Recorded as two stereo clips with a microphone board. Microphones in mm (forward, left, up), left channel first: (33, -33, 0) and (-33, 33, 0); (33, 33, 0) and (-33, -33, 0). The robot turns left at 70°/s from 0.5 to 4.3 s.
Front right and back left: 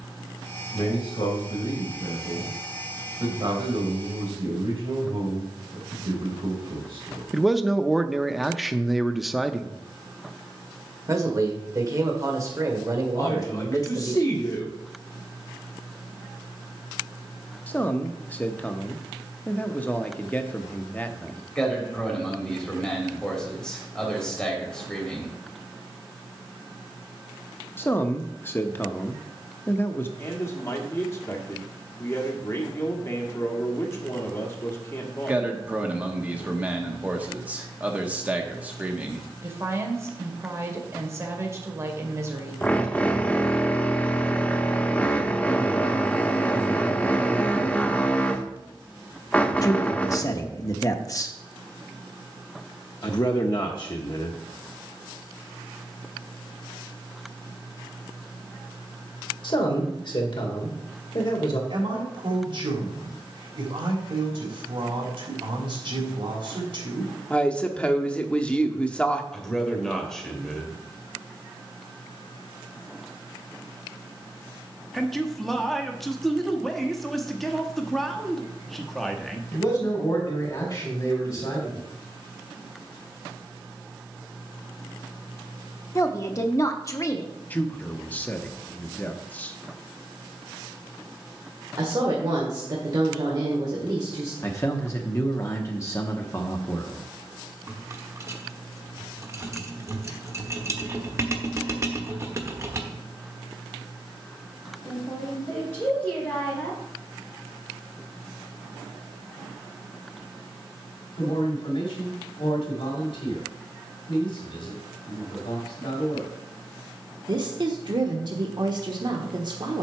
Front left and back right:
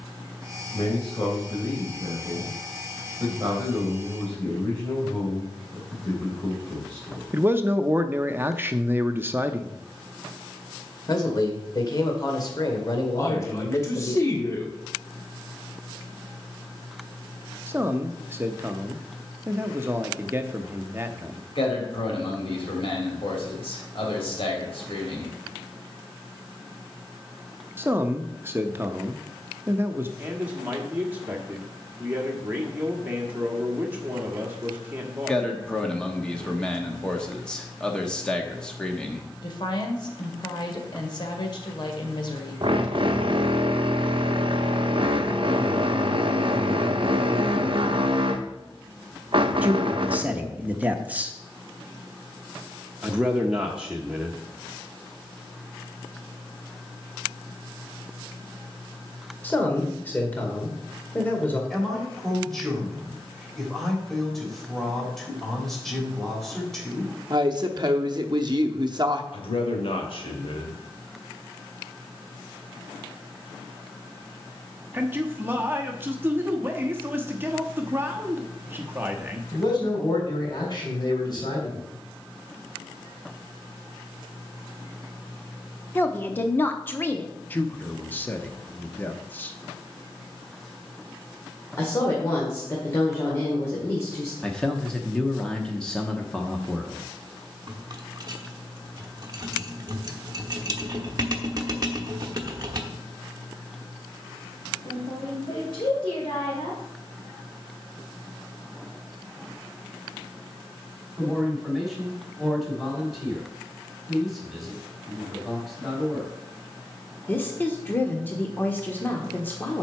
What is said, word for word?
Many scholars believe, therefore, that Babylonia was the original home of the biblical flood story. It was no ordinary action they were deciding. Presently, they came upon a spring of running water in the midst of the... see you. Some, said Tom, and that was all I could get from him that night. Scattered prone among these were men and horses. Others staggered, screaming. Some, said Tom, and that was... And as might be expected, we had a great deal of banter over which one of us was Camp Ball. Scattered prone among these were men and horses. Others staggered, screaming. Defiance and pride and savage delight in misery. Jupiter was setting in the depths. I'd rather not, she admitted. Some, said Tom, and that was all. Am I pro-German if I fail to throb to honest Jim Blosser, too? I suppose it was you who thought... I'd rather not, she admitted. Can't you fly up just a little way so as to get off the ground? She cried angrily. It was no ordinary action they were deciding. Sylvia did not dream. Jupiter was setting in the depths. I saw at once that the Donjon Inn was at least two... I felt as if new arrived in some other far-off world. I'm hoping for you too, dear Dinah. For more information or to volunteer, please visit librivox dot org. This is driven to the oyster's mouth and swallowed.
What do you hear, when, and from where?
0.7 s a man speaking: straight ahead, 3 m; by 7.2 s 115° left, 3 m
7.3 s a man speaking: 140° right, 0.5 m
11.1 s a man speaking: 85° left, 2.0 m
13.2 s a man speaking: 5° right, 1.5 m
17.7 s a man speaking: 100° right, 0.8 m
21.6 s a man speaking: 35° left, 3 m
27.8 s a man speaking: 90° right, 0.7 m
30.2 s a man speaking: 75° right, 1.5 m
35.3 s a man speaking: 110° left, 1.2 m
39.4 s a woman speaking: 80° left, 1.9 m
42.6 s a drill: 120° right, 0.7 m
49.6 s a man speaking: 70° right, 0.9 m
53.0 s a man speaking: 60° right, 0.9 m
59.4 s a man speaking: 25° right, 2 m
61.7 s a man speaking: 130° left, 3.5 m
67.3 s a woman speaking: 120° right, 0.9 m
69.3 s a man speaking: 40° left, 1.9 m
74.9 s a man speaking: 130° right, 1.0 m
79.5 s a man speaking: straight ahead, 3.5 m
86.0 s a woman speaking: 10° right, 0.9 m
87.5 s a man speaking: straight ahead, 0.8 m
91.8 s a woman speaking: 100° left, 1.7 m
94.4 s a man speaking: 30° right, 0.9 m
97.7 s a rattle: 175° right, 1.1 m
104.7 s a woman speaking: 20° left, 2.5 m
111.2 s a man speaking: 45° right, 3 m
117.3 s a woman speaking: 110° left, 1.2 m